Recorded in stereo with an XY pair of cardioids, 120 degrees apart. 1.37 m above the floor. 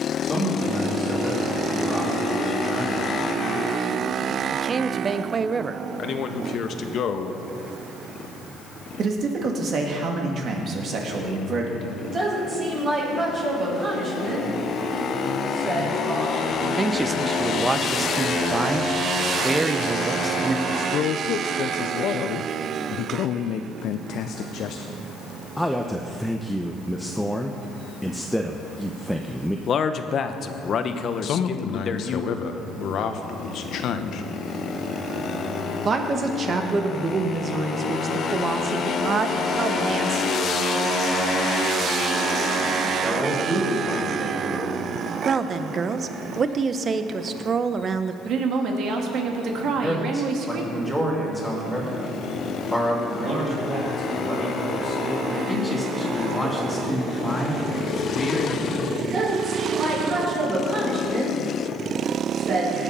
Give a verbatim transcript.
Came to Banquet River. Anyone who cares to go. It is difficult to say how many tramps are sexually inverted. It doesn't seem like much of a punishment, said Paul. Anxious that she would watch the student die, wearing her lips, and if really put versus water, the girl made a fantastic gesture. I ought to thank you, Miss Thorne, instead of you thanking me. Large bats of ruddy-colored skin. Some of the names, however, were afterwards changed. Life is a chaplet of little miseries which the philosophy art of Nancy. Well then, girls, what do you say to a stroll around the... But in a moment, they all sprang up with a cry and ran away screaming. Like the majority in South America. Far up in large bats of ruddy-colored skin. Anxious that she would watch the student fly. Weird. It doesn't seem like much of a punishment, said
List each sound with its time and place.
0.2 s a man speaking: straight ahead, 2.5 m
4.5 s a man speaking: 30° right, 0.6 m
6.0 s a man speaking: 55° left, 1.1 m
9.0 s a man speaking: 50° right, 2.5 m
12.0 s a woman speaking: 45° right, 6 m
16.8 s a man speaking: 20° right, 0.8 m
20.7 s a man speaking: 65° left, 0.6 m
25.6 s a man speaking: straight ahead, 0.8 m
29.7 s a man speaking: 45° left, 0.9 m
31.2 s a man speaking: 60° left, 1.2 m
35.9 s a woman speaking: 35° right, 1.5 m
39.0 s a woman speaking: 45° right, 1.1 m
43.0 s a man speaking: 10° right, 4.5 m
45.2 s a woman speaking: 35° right, 0.8 m
48.2 s a woman speaking: 60° right, 2.0 m
49.6 s a man speaking: 5° right, 4 m
53.2 s a man speaking: 50° right, 5.5 m
55.5 s a man speaking: 20° left, 3.5 m
59.0 s a woman speaking: 40° right, 4.5 m